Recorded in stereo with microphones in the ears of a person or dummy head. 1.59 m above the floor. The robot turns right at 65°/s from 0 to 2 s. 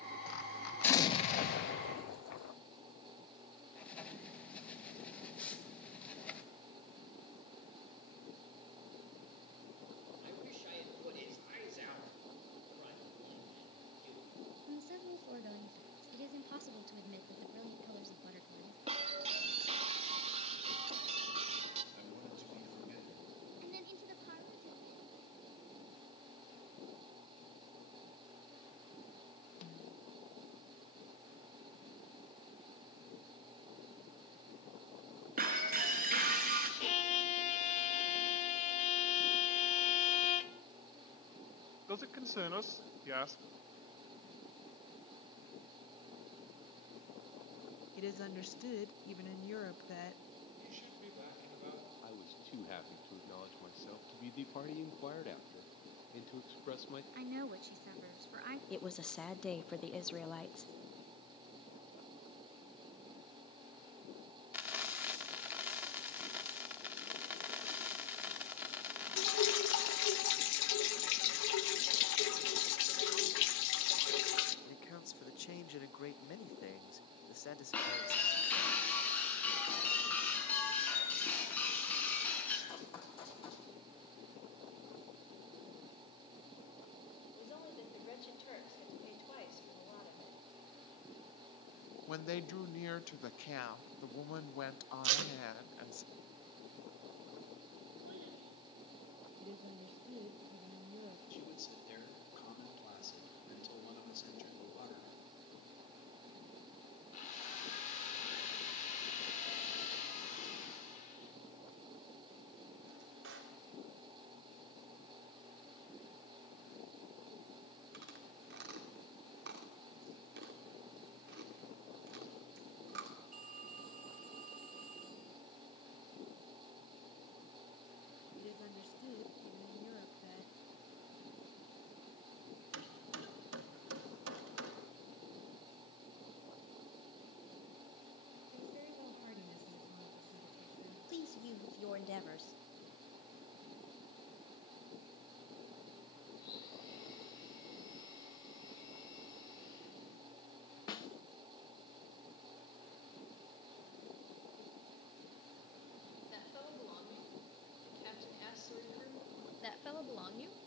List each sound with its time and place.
0.8 s an explosion: 5° left, 0.7 m; by 2.5 s 85° left, 0.7 m
3.8 s writing: 5° left (ahead or behind), 2.0 m
10.2 s a man speaking: 45° right (ahead or behind), 6 m
14.7 s a woman speaking: 55° right (ahead or behind), 1.2 m
18.9 s breaking glass: 35° right (ahead or behind), 1.7 m
21.9 s a man speaking: 50° right (ahead or behind), 8.5 m
23.6 s a woman speaking: 50° right (ahead or behind), 1.1 m
29.6 s a snare drum: 40° left (ahead or behind), 1.4 m
35.4 s breaking glass: 45° right (ahead or behind), 3.5 m
36.8 s a violin: 35° left (ahead or behind), 1.9 m
41.9 s a man speaking: 10° right (ahead or behind), 0.6 m
48.0 s a woman speaking: 60° left (ahead or behind), 0.7 m
50.6 s a man speaking: 45° right (ahead or behind), 5 m
52.0 s a man speaking: 40° left (ahead or behind), 0.7 m
57.1 s a woman speaking: 50° right (ahead or behind), 0.8 m
58.7 s a woman speaking: 5° left (ahead or behind), 0.7 m
64.5 s frying: 5° right (ahead or behind), 1.8 m
69.2 s dripping: 70° left (ahead or behind), 2 m
74.7 s a man speaking: 65° left (ahead or behind), 1.0 m
77.7 s breaking glass: 5° left (ahead or behind), 7.5 m
82.7 s running footsteps: 25° left (ahead or behind), 8 m
87.3 s a woman speaking: 25° left (ahead or behind), 6.5 m
92.1 s a woman speaking: 80° left, 0.9 m
95.0 s tape being pulled: 70° right (ahead or behind), 1.2 m
98.0 s a child speaking: 70° right (ahead or behind), 3.5 m
99.4 s a woman speaking: 35° right (ahead or behind), 1.0 m
101.3 s a man speaking: 45° left (ahead or behind), 3.5 m
107.1 s a drill: 40° left (ahead or behind), 6 m
112.8 s a drawer: 65° right (ahead or behind), 2.5 m
117.9 s chewing: 60° right (ahead or behind), 2.5 m
123.3 s a phone ringing: 45° right (ahead or behind), 1.5 m
128.4 s a woman speaking: 40° left (ahead or behind), 0.6 m
132.7 s hammering: 70° right (ahead or behind), 2 m
138.5 s a woman speaking: 40° right (ahead or behind), 2 m
141.1 s a woman speaking: 80° left, 1.1 m
146.4 s a blender: 20° left (ahead or behind), 7 m
150.9 s a snare drum: 25° left (ahead or behind), 1.3 m
156.3 s a woman speaking: 15° left (ahead or behind), 6.5 m
159.6 s a woman speaking: 5° left (ahead or behind), 1.4 m